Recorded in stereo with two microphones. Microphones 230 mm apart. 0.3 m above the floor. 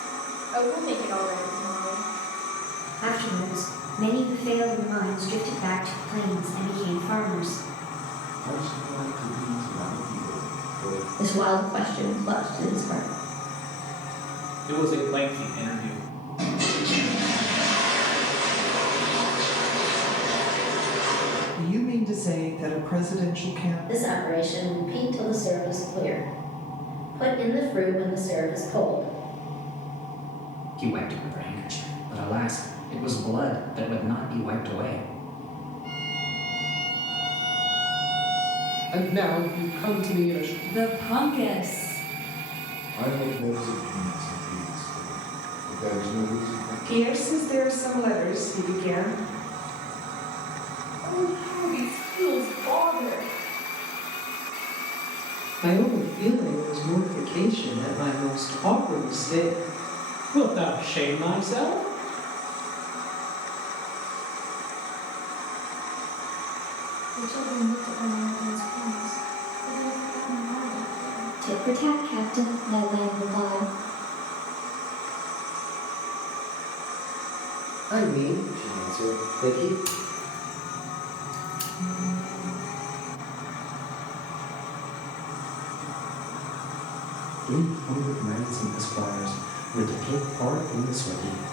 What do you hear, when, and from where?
0.5 s a woman speaking: 20° right (ahead or behind), 1.2 m
3.0 s a woman speaking: 25° left (ahead or behind), 1.7 m
8.4 s a man speaking: 30° right (ahead or behind), 1.0 m
11.2 s a woman speaking: 20° right (ahead or behind), 0.9 m
14.7 s a man speaking: 20° right (ahead or behind), 1.0 m
16.4 s a toilet flushing: 15° right (ahead or behind), 1.3 m
21.6 s a woman speaking: 10° left (ahead or behind), 1.0 m
23.9 s a woman speaking: 15° right (ahead or behind), 1.8 m
30.8 s a man speaking: 5° right (ahead or behind), 1.7 m
35.8 s a violin: 25° left (ahead or behind), 1.3 m
38.9 s a man speaking: centre (ahead or behind), 0.9 m
40.6 s a woman speaking: 10° left (ahead or behind), 1.2 m
42.9 s a man speaking: 20° right (ahead or behind), 1.2 m
46.9 s a woman speaking: 30° left (ahead or behind), 1.6 m
51.0 s a woman speaking: 5° right (ahead or behind), 1.4 m
55.6 s a woman speaking: centre (ahead or behind), 1.5 m
60.3 s a man speaking: centre (ahead or behind), 1.6 m
67.2 s a woman speaking: 30° left (ahead or behind), 1.0 m
71.4 s a woman speaking: 30° right (ahead or behind), 1.4 m
77.9 s a man speaking: 20° right (ahead or behind), 1.3 m
79.8 s scissors: 40° left (ahead or behind), 0.7 m
81.8 s a phone buzzing: 5° left (ahead or behind), 0.5 m
87.5 s a man speaking: 25° left (ahead or behind), 0.9 m